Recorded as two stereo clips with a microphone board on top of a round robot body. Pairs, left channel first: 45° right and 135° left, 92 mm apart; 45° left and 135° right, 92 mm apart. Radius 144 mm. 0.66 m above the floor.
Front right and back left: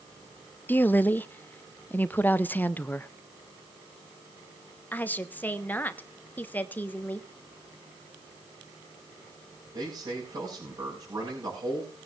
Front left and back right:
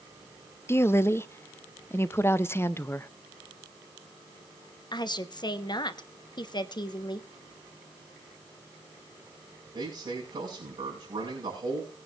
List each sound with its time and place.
0.7 s a woman speaking: 10° left, 0.8 m
4.9 s a woman speaking: 20° left, 1.2 m
9.7 s a man speaking: straight behind, 5.5 m